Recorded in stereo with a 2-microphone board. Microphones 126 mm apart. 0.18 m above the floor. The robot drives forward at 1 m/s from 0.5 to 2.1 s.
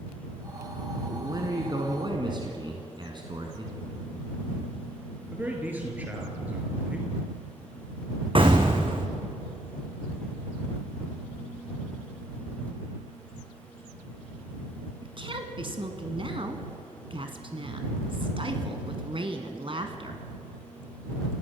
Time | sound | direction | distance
1.1 | a man speaking | 30° right (ahead or behind) | 2.5 m
5.3 | a man speaking | 10° right (ahead or behind) | 3 m
8.3 | an explosion | 40° right (ahead or behind) | 2.5 m
15.0 | a woman speaking | 45° right (ahead or behind) | 1.4 m